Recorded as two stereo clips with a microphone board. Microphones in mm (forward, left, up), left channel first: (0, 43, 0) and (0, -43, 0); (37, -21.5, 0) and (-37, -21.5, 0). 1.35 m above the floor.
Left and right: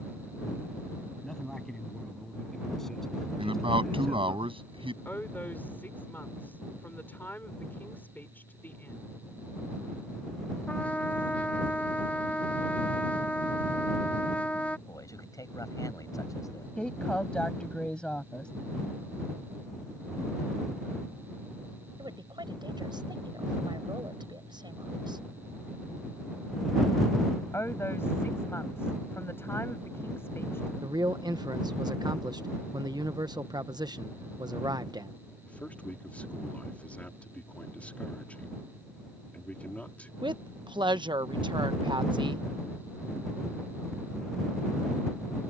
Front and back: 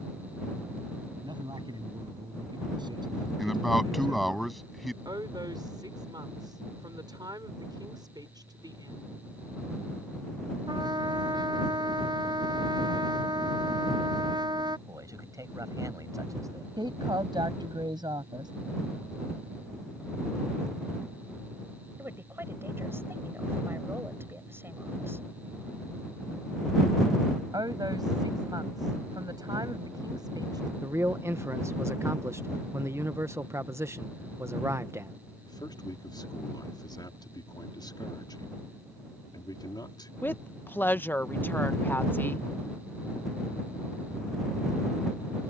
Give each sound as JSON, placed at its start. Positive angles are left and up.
{"t": 1.2, "sound": "a man speaking", "azimuth_deg": 175}
{"t": 3.4, "sound": "a man speaking", "azimuth_deg": -90}
{"t": 5.0, "sound": "a woman speaking", "azimuth_deg": 160}
{"t": 10.7, "sound": "a trumpet", "azimuth_deg": 165}
{"t": 14.9, "sound": "a man speaking", "azimuth_deg": 140}
{"t": 16.8, "sound": "a woman speaking", "azimuth_deg": 170}
{"t": 22.0, "sound": "a woman speaking", "azimuth_deg": -125}
{"t": 27.5, "sound": "a woman speaking", "azimuth_deg": 155}
{"t": 30.8, "sound": "a man speaking", "azimuth_deg": -130}
{"t": 35.5, "sound": "a man speaking", "azimuth_deg": 15}
{"t": 40.2, "sound": "a woman speaking", "azimuth_deg": -65}